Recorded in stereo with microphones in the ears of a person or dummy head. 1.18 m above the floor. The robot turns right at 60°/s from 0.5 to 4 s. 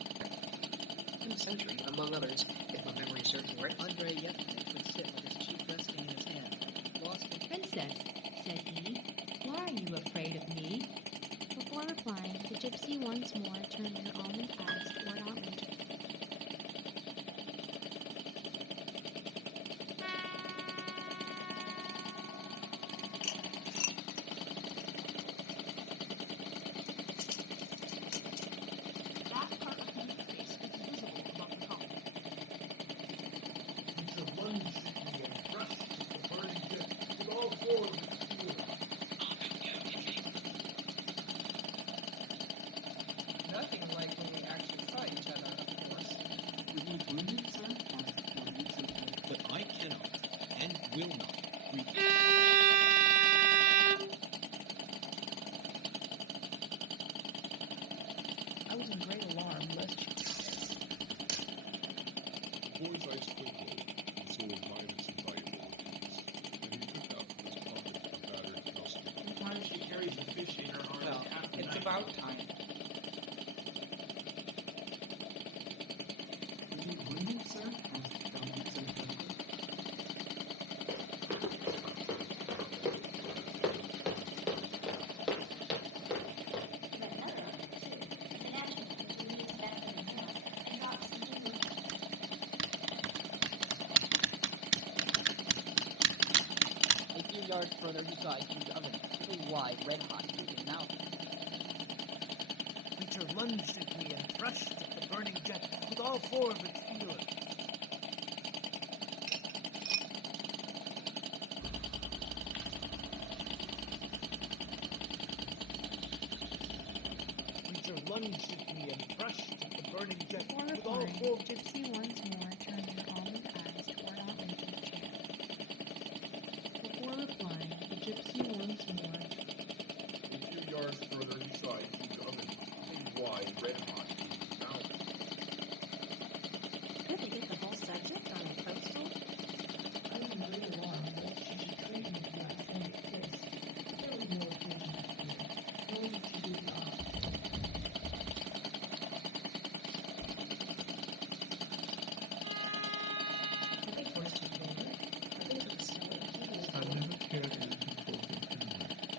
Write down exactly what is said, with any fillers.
In the century, among others, if my memory serves me right, Andre Yevgenyich would sit with his cheap whiskey in his hand, lost in... Princess, said he, why are you afraid of me? Before replying, the gypsy once more turned her almond eyes toward Aunt Winter. Nothing like when we actually saw each other, of course. Would you believe it, sir? But I cannot, and will not, read I was in great alarm lest you... The boy's eyes twinkled, and so were Violet's and valuable keys, and he took out from his pocket a battered musket. Sometimes she carries a fish in her arms. Well, it's night. About time. Yards further, he saw a huge oven, full wide, red-hot, gaping mouth. Winter lunged at me and thrust at the burning jet with all four of its feelers. Winter lunged at me and thrust at the burning jet Before with all four. Gypsy once more turned her almond eyes toward Aunt Winter's chair. Before replying, the gypsy once more. A few yards further, he saw a huge oven, big, wide, red-hot, gaping mouth. Could they get the whole subject on a postal? I was in great alarm that she should treat me to a authentic kiss. But there was no occasion to fear, knowing that she did not. I think worse than favorite. I think for the snow and he was... I never cared anything for him anyway.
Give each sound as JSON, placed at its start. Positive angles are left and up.
{"t": 1.2, "sound": "a man speaking", "azimuth_deg": -160, "distance_m": 2.5}
{"t": 3.8, "sound": "a man speaking", "side_deg": 15, "distance_m": 1.0}
{"t": 7.5, "sound": "a woman speaking", "side_deg": 0, "distance_m": 1.5}
{"t": 11.6, "sound": "a woman speaking", "side_deg": 0, "distance_m": 0.6}
{"t": 14.7, "sound": "a piano", "side_deg": -70, "distance_m": 0.9}
{"t": 20.0, "sound": "a trumpet", "side_deg": -5, "distance_m": 1.8}
{"t": 23.2, "sound": "cutlery clinking", "side_deg": 45, "distance_m": 0.6}
{"t": 29.3, "sound": "a woman speaking", "side_deg": 85, "distance_m": 1.1}
{"t": 34.0, "sound": "a man speaking", "side_deg": -70, "distance_m": 4.0}
{"t": 39.2, "sound": "whispering", "side_deg": -35, "distance_m": 0.6}
{"t": 43.4, "sound": "a woman speaking", "side_deg": -70, "distance_m": 2.5}
{"t": 46.7, "sound": "a man speaking", "side_deg": -85, "distance_m": 7.5}
{"t": 49.3, "sound": "a man speaking", "side_deg": -35, "distance_m": 0.7}
{"t": 51.9, "sound": "a violin", "side_deg": -50, "distance_m": 0.6}
{"t": 58.7, "sound": "a woman speaking", "side_deg": 45, "distance_m": 0.8}
{"t": 60.2, "sound": "tape being pulled", "side_deg": -60, "distance_m": 5.5}
{"t": 62.7, "sound": "a man speaking", "side_deg": -35, "distance_m": 1.1}
{"t": 69.2, "sound": "a man speaking", "side_deg": -55, "distance_m": 7.5}
{"t": 71.0, "sound": "a woman speaking", "side_deg": -65, "distance_m": 2.0}
{"t": 76.7, "sound": "a man speaking", "side_deg": -85, "distance_m": 6.0}
{"t": 80.9, "sound": "running footsteps", "side_deg": -15, "distance_m": 7.5}
{"t": 86.9, "sound": "a woman speaking", "side_deg": -35, "distance_m": 3.5}
{"t": 91.6, "sound": "tapping", "side_deg": -50, "distance_m": 1.0}
{"t": 97.1, "sound": "a man speaking", "side_deg": -25, "distance_m": 0.6}
{"t": 103.0, "sound": "a man speaking", "side_deg": 15, "distance_m": 0.7}
{"t": 109.3, "sound": "cutlery clinking", "side_deg": -55, "distance_m": 0.7}
{"t": 111.6, "sound": "a bird", "side_deg": -60, "distance_m": 3.0}
{"t": 117.7, "sound": "a man speaking", "side_deg": 20, "distance_m": 0.7}
{"t": 120.4, "sound": "a woman speaking", "side_deg": 45, "distance_m": 0.8}
{"t": 126.8, "sound": "a woman speaking", "side_deg": 0, "distance_m": 1.3}
{"t": 128.4, "sound": "tapping", "side_deg": -50, "distance_m": 1.5}
{"t": 130.3, "sound": "a man speaking", "side_deg": -80, "distance_m": 3.0}
{"t": 137.0, "sound": "a woman speaking", "side_deg": -75, "distance_m": 1.9}
{"t": 140.1, "sound": "a woman speaking", "side_deg": 45, "distance_m": 3.0}
{"t": 147.0, "sound": "chewing", "side_deg": -25, "distance_m": 1.1}
{"t": 152.4, "sound": "a violin", "side_deg": -30, "distance_m": 6.0}
{"t": 153.9, "sound": "a woman speaking", "side_deg": -65, "distance_m": 6.0}
{"t": 156.7, "sound": "a man speaking", "side_deg": -40, "distance_m": 1.1}